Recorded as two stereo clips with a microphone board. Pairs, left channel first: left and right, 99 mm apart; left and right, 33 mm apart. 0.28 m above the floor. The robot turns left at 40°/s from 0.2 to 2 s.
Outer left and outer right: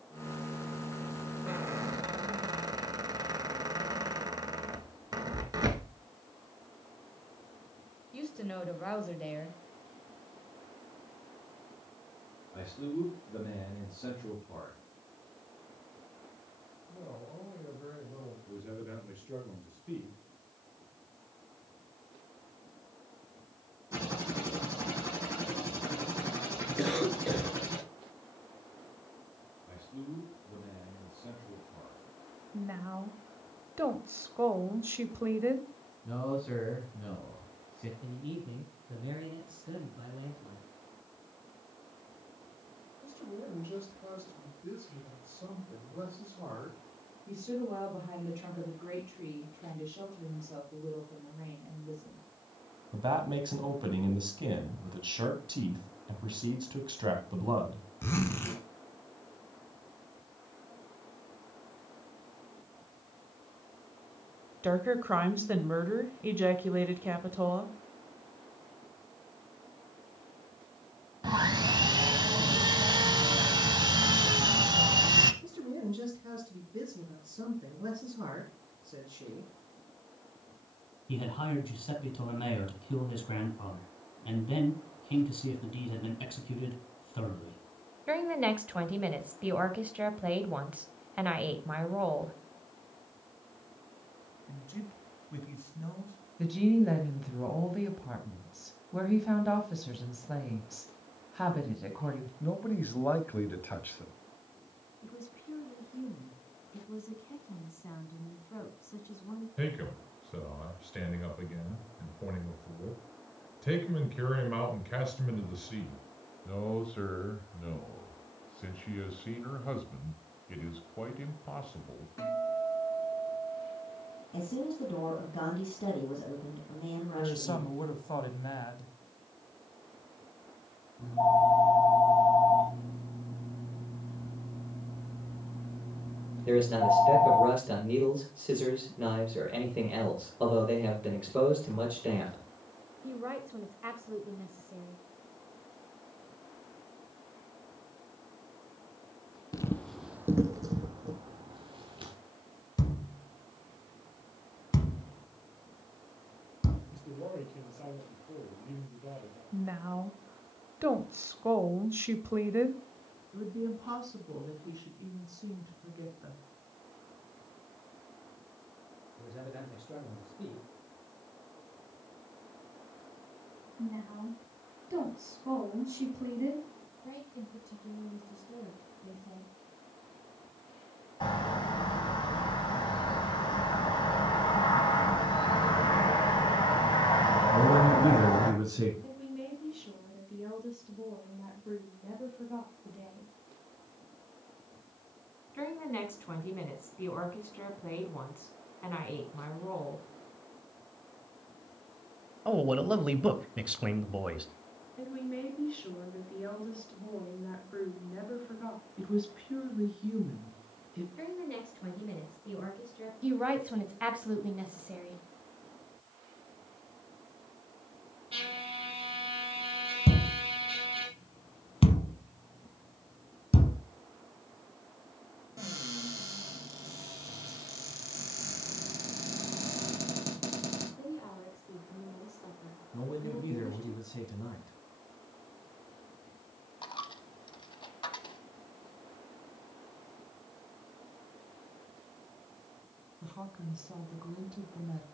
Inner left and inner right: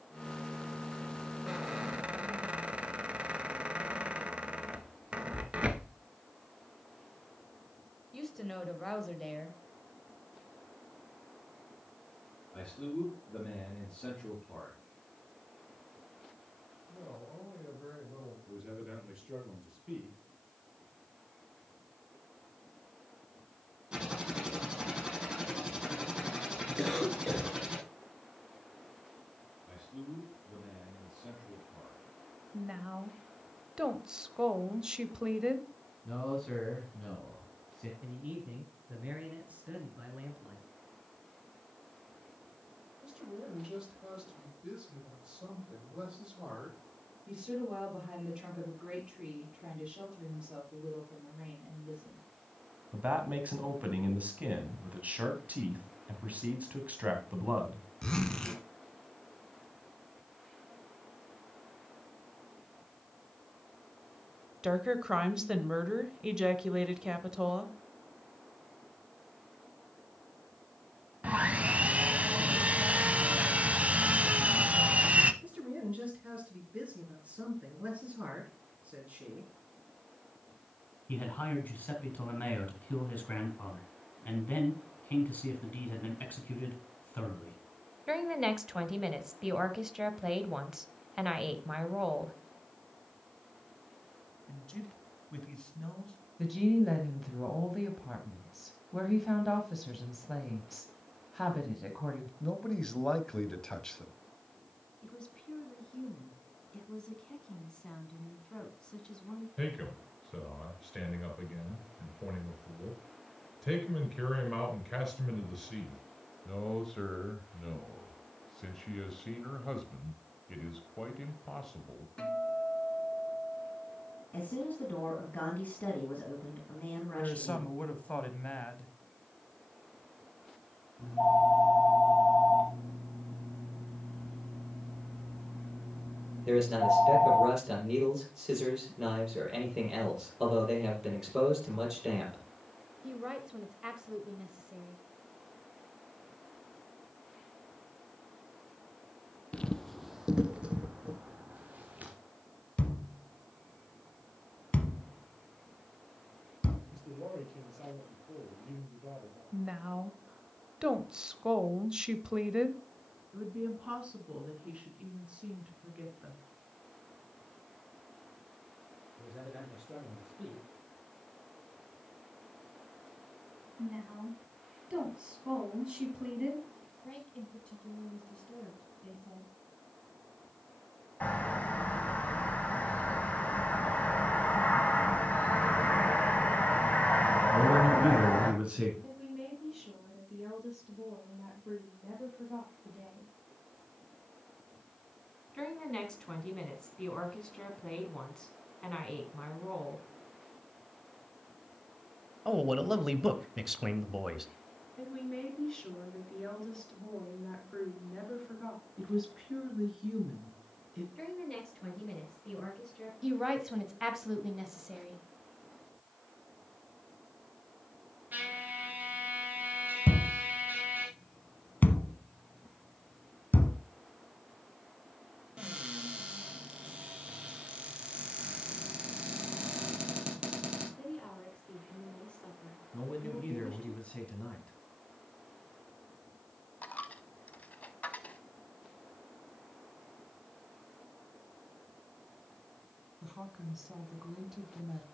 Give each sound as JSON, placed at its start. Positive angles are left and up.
{"t": 1.5, "sound": "a squeak", "side_deg": -20, "distance_m": 0.8}
{"t": 8.1, "sound": "a woman speaking", "side_deg": 10, "distance_m": 1.1}
{"t": 12.5, "sound": "a man speaking", "side_deg": 25, "distance_m": 5.5}
{"t": 16.9, "sound": "a man speaking", "side_deg": 0, "distance_m": 6.5}
{"t": 18.5, "sound": "a man speaking", "side_deg": -20, "distance_m": 5.5}
{"t": 23.9, "sound": "typing on a keyboard", "side_deg": -30, "distance_m": 6.5}
{"t": 26.8, "sound": "a cough", "side_deg": 0, "distance_m": 4.0}
{"t": 29.7, "sound": "a man speaking", "side_deg": -20, "distance_m": 7.0}
{"t": 32.5, "sound": "a woman speaking", "side_deg": -25, "distance_m": 1.0}
{"t": 36.0, "sound": "a man speaking", "side_deg": 10, "distance_m": 2.5}
{"t": 38.0, "sound": "a man speaking", "side_deg": -50, "distance_m": 3.5}
{"t": 43.0, "sound": "a man speaking", "side_deg": -25, "distance_m": 7.0}
{"t": 47.3, "sound": "a woman speaking", "side_deg": -25, "distance_m": 6.5}
{"t": 52.9, "sound": "a man speaking", "side_deg": -50, "distance_m": 2.5}
{"t": 58.0, "sound": "a zipper", "side_deg": 25, "distance_m": 1.6}
{"t": 64.6, "sound": "a woman speaking", "side_deg": -20, "distance_m": 1.2}
{"t": 71.2, "sound": "sawing", "side_deg": -45, "distance_m": 0.7}
{"t": 75.4, "sound": "a man speaking", "side_deg": -50, "distance_m": 4.5}
{"t": 81.1, "sound": "a man speaking", "side_deg": 60, "distance_m": 3.0}
{"t": 88.1, "sound": "a woman speaking", "side_deg": -15, "distance_m": 1.3}
{"t": 94.5, "sound": "a man speaking", "side_deg": 25, "distance_m": 2.5}
{"t": 96.4, "sound": "a woman speaking", "side_deg": 0, "distance_m": 1.4}
{"t": 102.4, "sound": "a man speaking", "side_deg": 20, "distance_m": 1.3}
{"t": 105.0, "sound": "a woman speaking", "side_deg": 25, "distance_m": 2.0}
{"t": 109.6, "sound": "a man speaking", "side_deg": 0, "distance_m": 4.0}
{"t": 116.5, "sound": "a man speaking", "side_deg": 10, "distance_m": 1.2}
{"t": 122.2, "sound": "a guitar", "side_deg": 30, "distance_m": 2.5}
{"t": 124.3, "sound": "a woman speaking", "side_deg": 50, "distance_m": 3.0}
{"t": 127.2, "sound": "a man speaking", "side_deg": 45, "distance_m": 1.4}
{"t": 131.0, "sound": "a phone ringing", "side_deg": 25, "distance_m": 4.5}
{"t": 136.5, "sound": "a man speaking", "side_deg": -15, "distance_m": 6.5}
{"t": 143.0, "sound": "a woman speaking", "side_deg": -25, "distance_m": 1.0}
{"t": 149.5, "sound": "footsteps", "side_deg": 35, "distance_m": 0.5}
{"t": 152.8, "sound": "a thud", "side_deg": 40, "distance_m": 0.9}
{"t": 156.9, "sound": "a man speaking", "side_deg": 0, "distance_m": 4.5}
{"t": 159.5, "sound": "a woman speaking", "side_deg": -25, "distance_m": 0.9}
{"t": 163.3, "sound": "a woman speaking", "side_deg": -35, "distance_m": 3.0}
{"t": 169.2, "sound": "a man speaking", "side_deg": -10, "distance_m": 5.0}
{"t": 173.8, "sound": "a woman speaking", "side_deg": -30, "distance_m": 6.5}
{"t": 177.0, "sound": "a woman speaking", "side_deg": 30, "distance_m": 6.5}
{"t": 181.2, "sound": "a bird", "side_deg": 50, "distance_m": 2.5}
{"t": 187.5, "sound": "a man speaking", "side_deg": -35, "distance_m": 3.0}
{"t": 189.0, "sound": "a woman speaking", "side_deg": -5, "distance_m": 6.0}
{"t": 195.5, "sound": "a woman speaking", "side_deg": 20, "distance_m": 3.0}
{"t": 202.4, "sound": "a man speaking", "side_deg": -10, "distance_m": 1.1}
{"t": 205.0, "sound": "a woman speaking", "side_deg": 15, "distance_m": 4.0}
{"t": 209.0, "sound": "a woman speaking", "side_deg": -10, "distance_m": 4.5}
{"t": 211.2, "sound": "a woman speaking", "side_deg": 10, "distance_m": 5.5}
{"t": 213.2, "sound": "a woman speaking", "side_deg": -15, "distance_m": 2.0}
{"t": 218.3, "sound": "a trumpet", "side_deg": -70, "distance_m": 2.5}
{"t": 220.1, "sound": "a thud", "side_deg": 70, "distance_m": 0.9}
{"t": 225.6, "sound": "a cupboard door", "side_deg": -35, "distance_m": 3.5}
{"t": 231.0, "sound": "a woman speaking", "side_deg": 35, "distance_m": 4.0}
{"t": 232.9, "sound": "a man speaking", "side_deg": 40, "distance_m": 2.0}
{"t": 236.8, "sound": "a dropped coin", "side_deg": 55, "distance_m": 0.9}
{"t": 243.2, "sound": "a woman speaking", "side_deg": -10, "distance_m": 2.5}